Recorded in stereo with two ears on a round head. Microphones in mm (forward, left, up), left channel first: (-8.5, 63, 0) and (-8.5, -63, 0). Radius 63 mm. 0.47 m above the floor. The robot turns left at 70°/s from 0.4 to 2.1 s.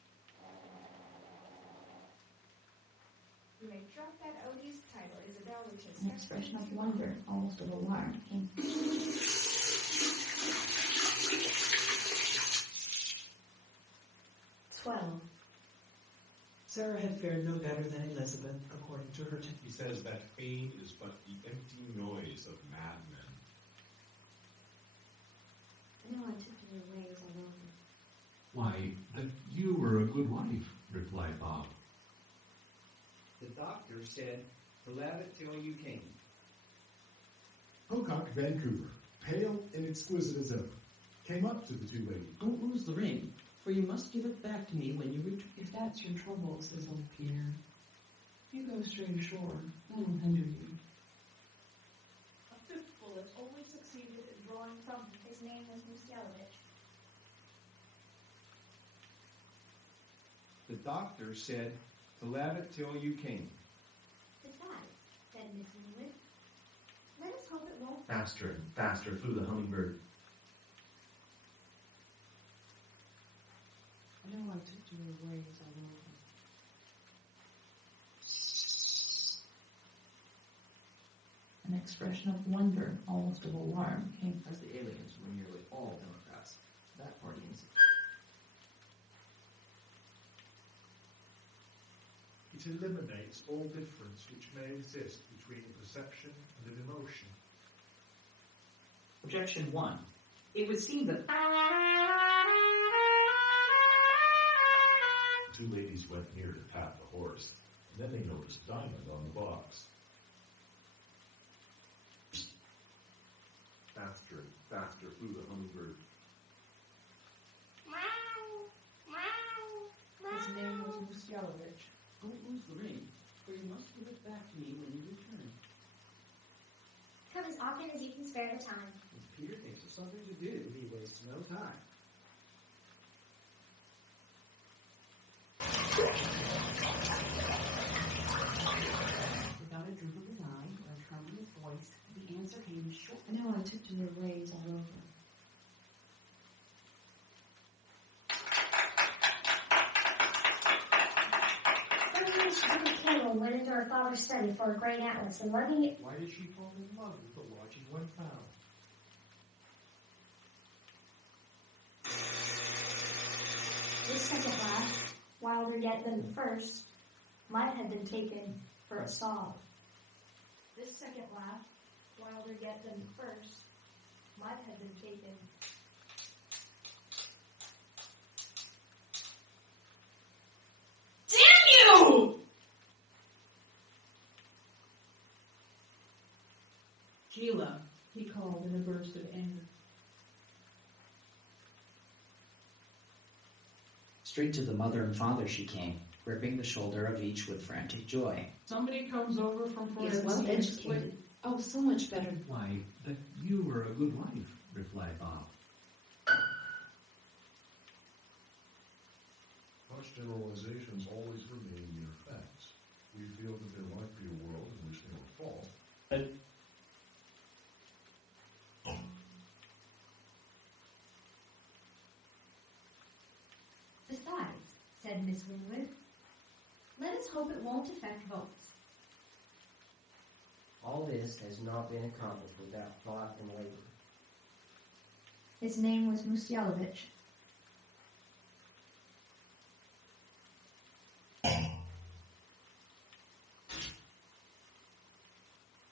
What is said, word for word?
You may drop that odious title, Isabel, which is an expression of wonder, almost of alarm. Twelve. Sarah had fared no better than Elizabeth, according to her. T- he says that fame is but the empty noise of madmen. I know I took your ways alone. Why, that you were a good wife, replied Bob. The doctor said to lave it till you came. Pocock Vancouver, pale and exquisite as ever, came up to the two ladies. Don't lose the ring, for you must give it back to me when you return. If that's your trouble, says old Pierre, you go straight ashore. That'll hinder you. A fifth bullet only succeeded in drawing from him. His name was Muskelovich. The doctor said to lave it till you came. Besides, said Miss Newland, let us hope it won't. Faster and faster flew the hummingbird. I know I took to your ways alone. An expression of wonder, almost of alarm, came as the aliens were nearly all Democrats. That party is. It eliminates all difference which may exist between a perception and an emotion. Objection one. It would seem that the two ladies went near to pat the horse, and then they noticed Diamond on the box. Faster and faster flew the hummingbird. His name was Muskelovich. Don't lose the ring, for you must give it back to me when you return. Come as often as you can spare the time. If Peter thinks of something to do, he wastes no time. Without a droop of his eye or a tremor of his voice, the answer came short. I know I took to your ways all over. Went into her father's study for a great atlas and lugging it. Why did she fall in love with the watching one found? This second laugh, wilder yet than the first, might have been taken for a sob. This second laugh, wilder yet than the first, might have been taken. Damn you! Sheila, he called in a burst of anger. Straight to the mother and father she came, gripping the shoulder of each with frantic joy. Somebody comes over from forensic. Well educated. Oh, so much better. Why, that you were a good wife, replied Bob. Such generalizations always remain mere facts. We feel that there might be a world in which they are false. But besides, said Miss Winwood, let us hope it won't affect votes. All this has not been accomplished without thought and labor. His name was Muskelovich.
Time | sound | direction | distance
3.6 | a woman speaking | 5° left (ahead or behind) | 1.7 m
6.0 | a woman speaking | 35° right (ahead or behind) | 0.9 m
8.6 | a running tap | 10° left (ahead or behind) | 0.8 m
12.7 | a dropped coin | 65° right (ahead or behind) | 0.8 m
14.7 | a woman speaking | 20° right (ahead or behind) | 1.4 m
16.7 | a woman speaking | 5° left (ahead or behind) | 1.9 m
19.6 | a man speaking | 20° left (ahead or behind) | 1.4 m
26.0 | a woman speaking | 30° right (ahead or behind) | 1.1 m
28.5 | a man speaking | 35° right (ahead or behind) | 1.0 m
33.4 | a man speaking | 50° left (ahead or behind) | 1.3 m
37.9 | a man speaking | 25° left (ahead or behind) | 1.2 m
42.4 | a woman speaking | centre (ahead or behind) | 0.7 m
45.6 | a woman speaking | 10° right (ahead or behind) | 1.2 m
52.5 | a woman speaking | 10° right (ahead or behind) | 1.4 m
55.2 | a woman speaking | 5° right (ahead or behind) | 1.4 m
60.7 | a man speaking | 5° left (ahead or behind) | 0.8 m
64.4 | a woman speaking | 20° right (ahead or behind) | 1.3 m
68.1 | a man speaking | 5° left (ahead or behind) | 1.7 m
74.2 | a woman speaking | 30° right (ahead or behind) | 0.8 m
78.2 | a rattle | 35° right (ahead or behind) | 1.5 m
81.6 | a woman speaking | 20° right (ahead or behind) | 1.0 m
84.5 | a man speaking | 5° left (ahead or behind) | 0.7 m
87.8 | a flute | 35° right (ahead or behind) | 1.7 m
92.5 | a man speaking | 5° left (ahead or behind) | 1.7 m
99.2 | a man speaking | 20° left (ahead or behind) | 1.4 m
101.3 | a trumpet | 30° left (ahead or behind) | 0.7 m
105.5 | a man speaking | 40° left (ahead or behind) | 1.0 m
112.3 | a clunk | 50° right (ahead or behind) | 0.6 m
114.0 | a man speaking | 25° left (ahead or behind) | 1.2 m
117.8 | a cat meowing | centre (ahead or behind) | 0.6 m
120.3 | a woman speaking | 5° left (ahead or behind) | 1.3 m
122.2 | a woman speaking | 5° right (ahead or behind) | 1.3 m
127.3 | a woman speaking | 45° left (ahead or behind) | 1.2 m
129.1 | a man speaking | 55° right (ahead or behind) | 1.3 m
135.6 | a bird | 60° left (ahead or behind) | 0.7 m
139.6 | a woman speaking | 20° right (ahead or behind) | 1.0 m
143.3 | a woman speaking | 30° right (ahead or behind) | 0.9 m
148.3 | a clap | 35° left (ahead or behind) | 1.4 m
152.1 | a woman speaking | 30° left (ahead or behind) | 1.4 m
156.0 | a man speaking | 25° right (ahead or behind) | 0.7 m
162.0 | a buzzer | 40° left (ahead or behind) | 1.4 m
164.1 | a woman speaking | 20° left (ahead or behind) | 0.9 m
170.8 | a woman speaking | 45° right (ahead or behind) | 0.9 m
175.6 | a pop | 40° right (ahead or behind) | 1.2 m
181.3 | a shout | 30° right (ahead or behind) | 1.4 m
187.3 | a woman speaking | 25° right (ahead or behind) | 1.0 m
194.2 | a man speaking | 5° left (ahead or behind) | 0.8 m
198.7 | a woman speaking | centre (ahead or behind) | 1.7 m
200.0 | a woman speaking | centre (ahead or behind) | 1.0 m
202.5 | a man speaking | 15° right (ahead or behind) | 1.2 m
206.3 | a piano | 5° left (ahead or behind) | 1.7 m
209.9 | a man speaking | 40° right (ahead or behind) | 1.2 m
216.1 | hammering | 80° left | 0.8 m
218.8 | a clunk | 45° left (ahead or behind) | 1.6 m
224.1 | a woman speaking | centre (ahead or behind) | 1.5 m
230.8 | a man speaking | 35° right (ahead or behind) | 1.6 m
235.6 | a woman speaking | 5° right (ahead or behind) | 0.8 m
241.4 | a clunk | 15° right (ahead or behind) | 0.6 m
243.7 | tearing paper | 35° left (ahead or behind) | 1.6 m